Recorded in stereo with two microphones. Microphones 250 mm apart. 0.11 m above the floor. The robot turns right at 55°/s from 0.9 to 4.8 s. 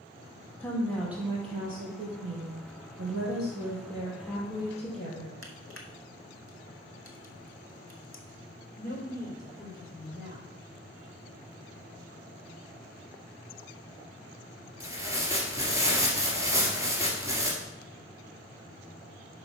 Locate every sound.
0.6 s a woman speaking: 175° left, 3 m; by 5.3 s 30° left, 3 m
5.4 s crushing: 55° left (ahead or behind), 1.0 m
8.8 s a woman speaking: 35° left (ahead or behind), 3.5 m
14.8 s tearing paper: 10° right (ahead or behind), 2 m